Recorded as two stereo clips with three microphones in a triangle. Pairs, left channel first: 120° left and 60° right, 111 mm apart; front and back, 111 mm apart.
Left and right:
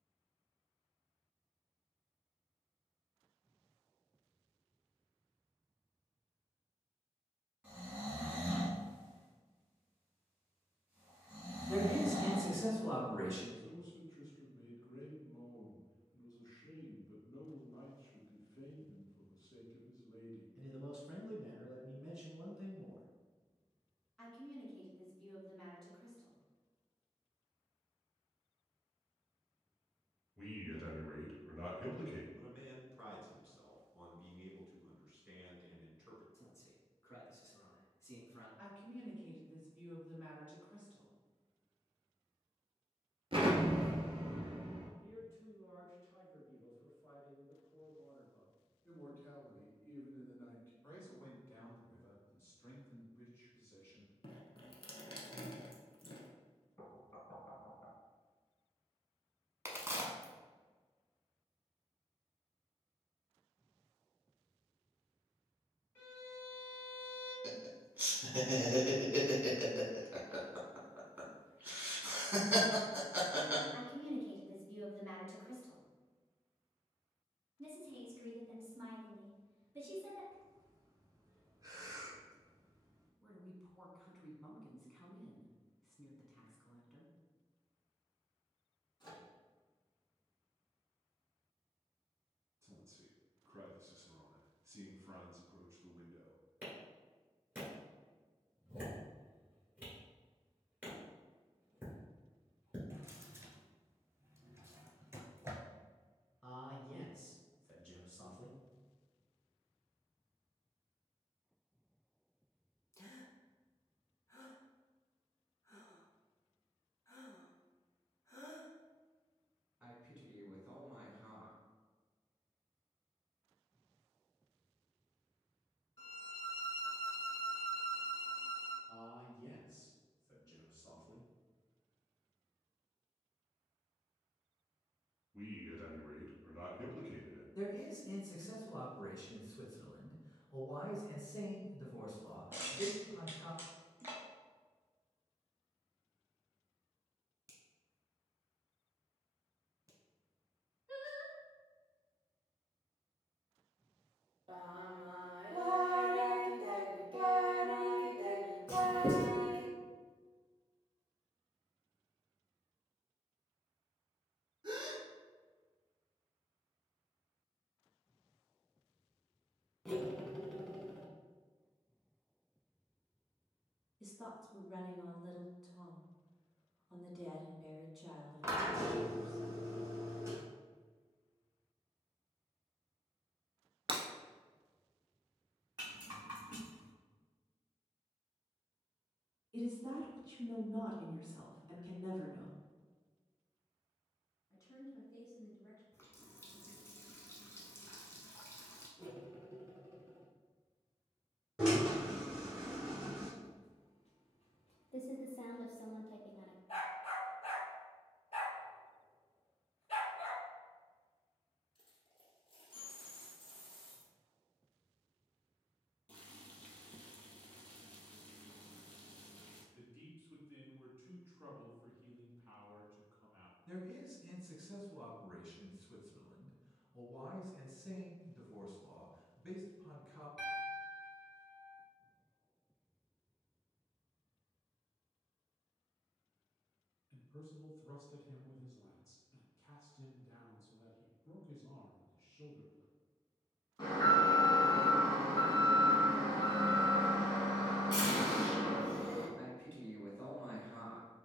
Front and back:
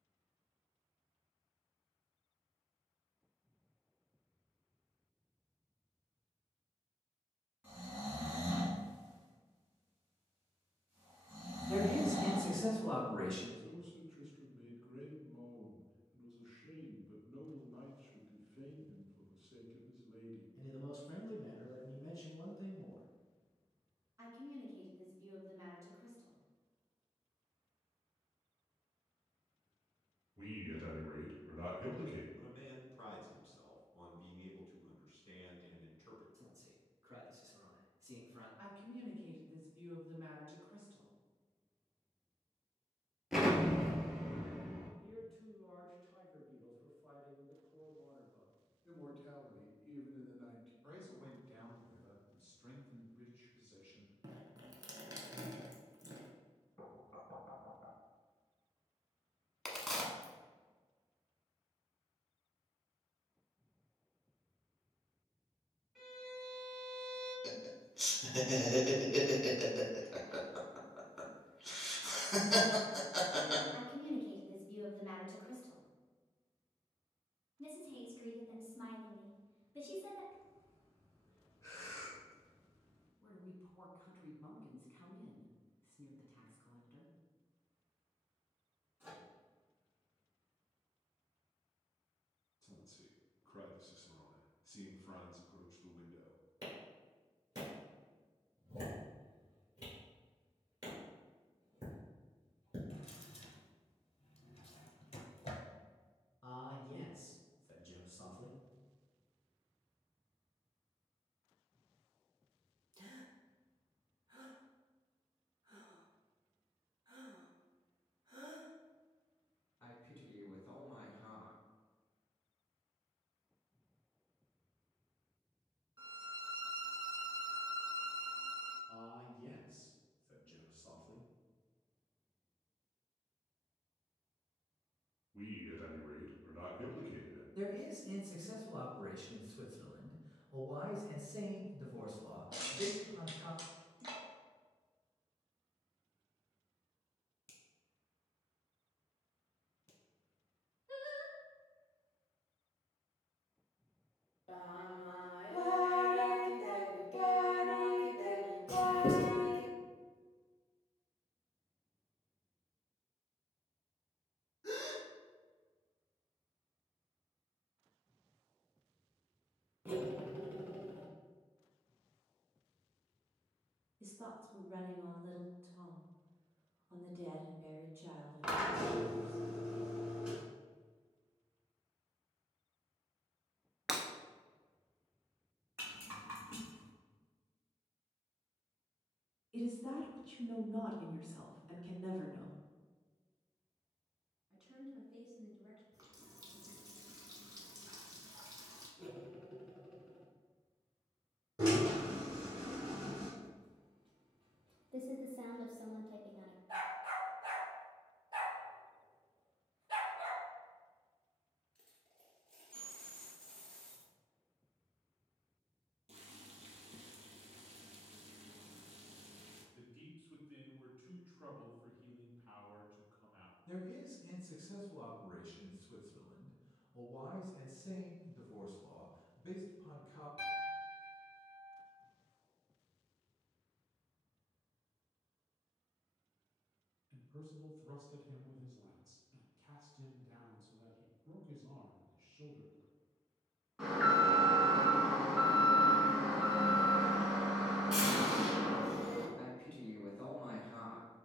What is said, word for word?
There is in successful operation. Those who try to make great known and was ashamed, but no knight should defame him for the sake of his lady. And in the most friendly manner, let me mention one thing more. I communicated this view of the matter to Crystal. We, at any rate, are not implicated. When a man prides himself on being able to understand and interpret. Let's see. Cried Cicerone. Seeing front. I communicated this view of the matter to Crystal. Here, two large tiger beetles were fighting with a poor water bug. Immortality, even in the night. Fraser went down the river and strengthened rich possession. I communicated this view of the matter to Crystal. Missus Hayes greeted them smilingly, but she said that... Where do we poor country bumpkins come in? Sneered the tax collector. Let's see, cried the Cicerone, seeing Franz approach the window. Ah, uh, yes, said Joe softly. I pity you with all my heart. Ah, uh, yes, said Joe softly. We, at any rate, are not implicated. There is in successful operation in Switzerland a wise and sane divorce law based on top. His thoughts were running on little Tom, on the dead and buried child of It is that which you know not in yourself and can never know. I turned my face in the direction. This is the sound of someone typing on a... The deeps within were too troubled for healing power to come out. There is in successful operation in Switzerland a wise and sane divorce law based upon cop... Percival thrust at him with his lance and cast him down so that he broke his arm at the shoulder blade. I pity you with all my heart.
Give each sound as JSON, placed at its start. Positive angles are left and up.
{"t": 7.6, "sound": "snoring", "azimuth_deg": -125, "distance_m": 1.3}
{"t": 11.7, "sound": "a man speaking", "azimuth_deg": 75, "distance_m": 1.9}
{"t": 13.6, "sound": "a man speaking", "azimuth_deg": 100, "distance_m": 1.2}
{"t": 20.6, "sound": "a man speaking", "azimuth_deg": 20, "distance_m": 1.3}
{"t": 24.2, "sound": "a woman speaking", "azimuth_deg": -155, "distance_m": 1.4}
{"t": 30.4, "sound": "a man speaking", "azimuth_deg": -150, "distance_m": 1.5}
{"t": 32.3, "sound": "a man speaking", "azimuth_deg": 20, "distance_m": 1.2}
{"t": 36.3, "sound": "a man speaking", "azimuth_deg": 155, "distance_m": 1.3}
{"t": 38.6, "sound": "a woman speaking", "azimuth_deg": -130, "distance_m": 1.9}
{"t": 43.3, "sound": "an explosion", "azimuth_deg": -95, "distance_m": 0.8}
{"t": 45.0, "sound": "a man speaking", "azimuth_deg": 90, "distance_m": 1.8}
{"t": 48.9, "sound": "a man speaking", "azimuth_deg": 85, "distance_m": 1.3}
{"t": 50.8, "sound": "a man speaking", "azimuth_deg": 140, "distance_m": 1.3}
{"t": 54.2, "sound": "dripping", "azimuth_deg": 130, "distance_m": 0.7}
{"t": 56.8, "sound": "knocking", "azimuth_deg": 65, "distance_m": 1.8}
{"t": 59.6, "sound": "a crack", "azimuth_deg": -85, "distance_m": 0.7}
{"t": 66.0, "sound": "a violin", "azimuth_deg": 90, "distance_m": 1.6}
{"t": 67.4, "sound": "laughter", "azimuth_deg": -90, "distance_m": 1.0}
{"t": 73.7, "sound": "a woman speaking", "azimuth_deg": 70, "distance_m": 1.6}
{"t": 77.6, "sound": "a woman speaking", "azimuth_deg": -115, "distance_m": 1.9}
{"t": 80.3, "sound": "breathing", "azimuth_deg": -35, "distance_m": 0.8}
{"t": 83.2, "sound": "a woman speaking", "azimuth_deg": 30, "distance_m": 1.1}
{"t": 89.0, "sound": "a microwave", "azimuth_deg": 120, "distance_m": 1.5}
{"t": 92.6, "sound": "a man speaking", "azimuth_deg": -20, "distance_m": 1.2}
{"t": 96.6, "sound": "a clap", "azimuth_deg": -130, "distance_m": 1.6}
{"t": 102.9, "sound": "a drawer", "azimuth_deg": 5, "distance_m": 0.7}
{"t": 106.4, "sound": "a man speaking", "azimuth_deg": 45, "distance_m": 1.2}
{"t": 112.9, "sound": "a gasp", "azimuth_deg": 165, "distance_m": 0.7}
{"t": 119.8, "sound": "a man speaking", "azimuth_deg": 0, "distance_m": 1.0}
{"t": 126.0, "sound": "a violin", "azimuth_deg": 135, "distance_m": 0.8}
{"t": 128.9, "sound": "a man speaking", "azimuth_deg": 70, "distance_m": 1.6}
{"t": 135.3, "sound": "a man speaking", "azimuth_deg": -130, "distance_m": 1.2}
{"t": 137.6, "sound": "a man speaking", "azimuth_deg": 160, "distance_m": 1.5}
{"t": 142.5, "sound": "crushing", "azimuth_deg": -130, "distance_m": 1.1}
{"t": 147.5, "sound": "a finger snap", "azimuth_deg": -35, "distance_m": 1.2}
{"t": 150.9, "sound": "singing", "azimuth_deg": 5, "distance_m": 1.3}
{"t": 154.5, "sound": "singing", "azimuth_deg": -20, "distance_m": 0.6}
{"t": 158.7, "sound": "writing", "azimuth_deg": 170, "distance_m": 1.5}
{"t": 164.6, "sound": "a gasp", "azimuth_deg": -40, "distance_m": 0.8}
{"t": 169.8, "sound": "cutlery clinking", "azimuth_deg": -160, "distance_m": 0.7}
{"t": 174.0, "sound": "a woman speaking", "azimuth_deg": -145, "distance_m": 1.2}
{"t": 178.4, "sound": "a drill", "azimuth_deg": -105, "distance_m": 1.0}
{"t": 183.9, "sound": "breaking glass", "azimuth_deg": -95, "distance_m": 0.6}
{"t": 185.8, "sound": "a rattle", "azimuth_deg": -110, "distance_m": 1.9}
{"t": 189.5, "sound": "a woman speaking", "azimuth_deg": -85, "distance_m": 1.4}
{"t": 194.5, "sound": "a woman speaking", "azimuth_deg": 100, "distance_m": 1.4}
{"t": 195.9, "sound": "a running tap", "azimuth_deg": 165, "distance_m": 0.8}
{"t": 199.0, "sound": "cutlery clinking", "azimuth_deg": -100, "distance_m": 0.8}
{"t": 201.6, "sound": "a drill", "azimuth_deg": -140, "distance_m": 1.7}
{"t": 203.4, "sound": "typing on a keyboard", "azimuth_deg": 140, "distance_m": 0.8}
{"t": 206.7, "sound": "a dog barking", "azimuth_deg": 135, "distance_m": 1.4}
{"t": 211.8, "sound": "a dropped coin", "azimuth_deg": 80, "distance_m": 1.2}
{"t": 216.1, "sound": "boiling", "azimuth_deg": -160, "distance_m": 0.7}
{"t": 219.7, "sound": "a man speaking", "azimuth_deg": -115, "distance_m": 1.3}
{"t": 223.7, "sound": "a man speaking", "azimuth_deg": 35, "distance_m": 1.3}
{"t": 230.4, "sound": "a piano", "azimuth_deg": -150, "distance_m": 1.2}
{"t": 237.1, "sound": "a man speaking", "azimuth_deg": 160, "distance_m": 1.9}
{"t": 243.8, "sound": "an alarm", "azimuth_deg": 95, "distance_m": 1.1}
{"t": 249.4, "sound": "a man speaking", "azimuth_deg": 70, "distance_m": 1.6}